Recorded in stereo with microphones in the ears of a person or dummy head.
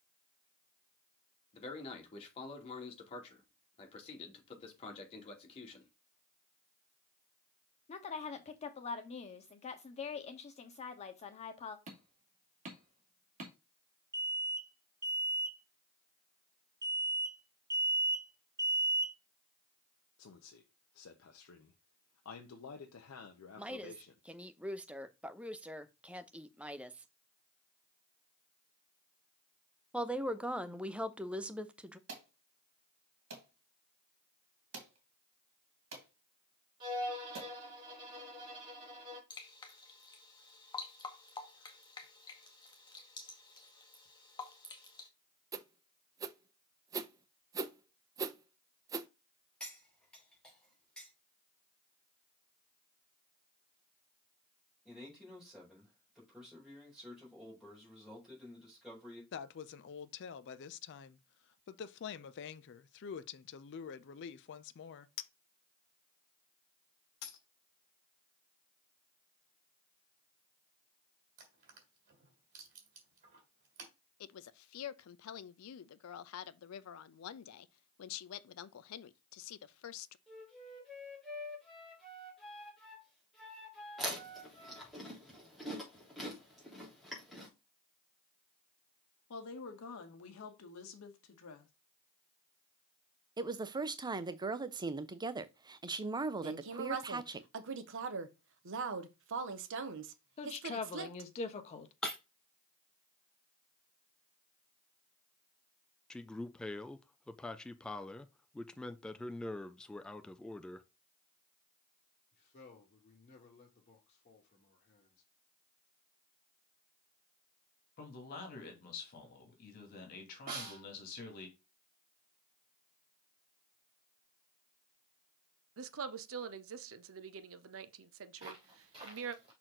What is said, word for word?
The very night which followed Marnu's departure, I proceeded to put this project into execution. Not that I haven't picked up a lot of news, and got some very interesting sidelights on high pol... Excellency, said Pastrini, I am delighted to have your approbation. Midas can eat Rooster, but Rooster can't eat Midas. While they were gone, we helped Elizabeth to... Dr In eighteen oh seven, the persevering search of Olbers resulted in the discovery of... That was an old tale by this time, but the flame of anger threw it into lurid relief once more. It was a fear-compelling view the girl had of the river on one day when she went with Uncle Henry to see the first... While they were gone, we helped Elizabeth to dress. It was the first time the girl had seen them together, and she marveled then at the queer rustle, patching. A gritty clatter, loud, falling stones. Such traveling is difficult. She grew pale, a patchy pallor, which meant that her nerves were out of order. We fell, but we never let the box fall from our hands. From the latter it must follow, either that a triangle necessarily... This club was still in existence in the beginning of the nineteenth century, and mere...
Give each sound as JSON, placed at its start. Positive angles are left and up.
{"t": 1.5, "sound": "a man speaking", "side_deg": 30, "distance_m": 2.5}
{"t": 7.9, "sound": "a woman speaking", "side_deg": 35, "distance_m": 1.3}
{"t": 11.9, "sound": "hammering", "side_deg": -40, "distance_m": 2.0}
{"t": 14.1, "sound": "an alarm", "side_deg": -10, "distance_m": 0.6}
{"t": 20.2, "sound": "a man speaking", "side_deg": 80, "distance_m": 1.1}
{"t": 23.6, "sound": "a woman speaking", "side_deg": -5, "distance_m": 0.6}
{"t": 29.9, "sound": "a woman speaking", "side_deg": -5, "distance_m": 0.6}
{"t": 32.1, "sound": "an alarm", "side_deg": -60, "distance_m": 2.0}
{"t": 36.8, "sound": "a violin", "side_deg": -25, "distance_m": 3.0}
{"t": 39.3, "sound": "dripping", "side_deg": 25, "distance_m": 1.0}
{"t": 45.5, "sound": "a whoosh", "side_deg": -15, "distance_m": 0.5}
{"t": 49.6, "sound": "cutlery clinking", "side_deg": 5, "distance_m": 2.5}
{"t": 54.9, "sound": "a man speaking", "side_deg": -5, "distance_m": 4.0}
{"t": 59.3, "sound": "a woman speaking", "side_deg": 65, "distance_m": 0.7}
{"t": 65.2, "sound": "a clink", "side_deg": 60, "distance_m": 0.6}
{"t": 67.2, "sound": "a dropped coin", "side_deg": 65, "distance_m": 1.5}
{"t": 71.4, "sound": "crushing", "side_deg": -45, "distance_m": 2.5}
{"t": 74.2, "sound": "a woman speaking", "side_deg": 80, "distance_m": 0.7}
{"t": 80.3, "sound": "a flute", "side_deg": 0, "distance_m": 3.0}
{"t": 84.0, "sound": "chewing", "side_deg": 0, "distance_m": 3.5}
{"t": 89.3, "sound": "a woman speaking", "side_deg": 75, "distance_m": 1.6}
{"t": 93.4, "sound": "a woman speaking", "side_deg": -20, "distance_m": 0.6}
{"t": 96.4, "sound": "a woman speaking", "side_deg": -60, "distance_m": 1.0}
{"t": 100.4, "sound": "a woman speaking", "side_deg": 35, "distance_m": 1.2}
{"t": 102.0, "sound": "breaking glass", "side_deg": 5, "distance_m": 1.5}
{"t": 106.1, "sound": "a man speaking", "side_deg": 5, "distance_m": 0.7}
{"t": 112.3, "sound": "a man speaking", "side_deg": 40, "distance_m": 2.5}
{"t": 118.0, "sound": "a man speaking", "side_deg": 50, "distance_m": 2.5}
{"t": 120.5, "sound": "a snare drum", "side_deg": -45, "distance_m": 1.9}
{"t": 125.8, "sound": "a woman speaking", "side_deg": -55, "distance_m": 0.6}
{"t": 128.3, "sound": "footsteps", "side_deg": -30, "distance_m": 4.5}